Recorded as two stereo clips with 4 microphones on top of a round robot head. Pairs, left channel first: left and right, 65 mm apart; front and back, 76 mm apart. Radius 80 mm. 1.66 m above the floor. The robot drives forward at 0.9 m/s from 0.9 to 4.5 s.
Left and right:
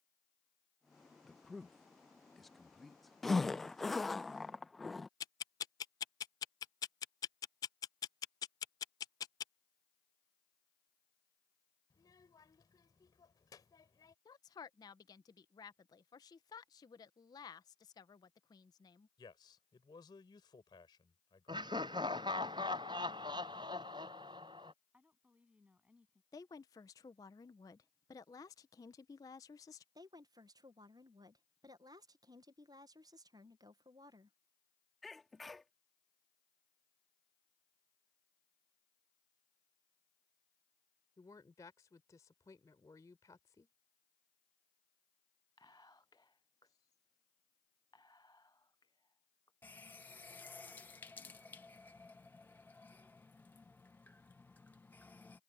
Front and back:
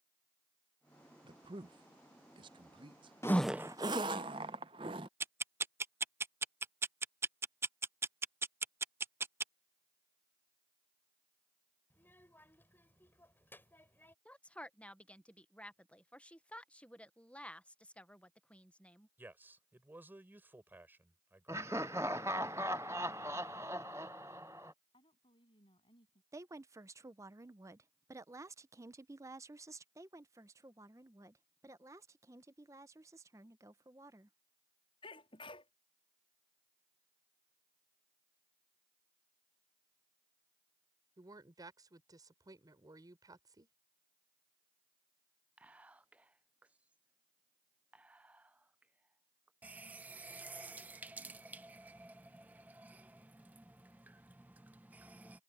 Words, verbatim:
The proof is complete. Dot's heart now began to beat rapidly, for she thought she would at last discover what the queen's name was. Yes, it was a youthful passion. I agree. I don't believe you know anything. They went first for water and wood, but at last he came to be Lazarus's. They went first for water and wood, but at last he came to be Lazarus's turn to go for water. You weren't vexed with disappointment, were you, Patsy?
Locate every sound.
1.2 s a man speaking: 175° left; by 3.2 s straight behind
3.2 s a zipper: 5° left; by 5.1 s straight behind
5.2 s ticking: 120° left
11.9 s a child speaking: 65° left
14.2 s a woman speaking: 75° left
19.2 s a man speaking: 115° left
21.5 s laughter: 115° right
24.9 s a woman speaking: 20° right
26.3 s a woman speaking: 130° left
29.9 s a woman speaking: 125° right
35.0 s a sneeze: straight ahead
41.2 s a woman speaking: 140° left
45.6 s whispering: 115° left
49.6 s a running tap: 140° left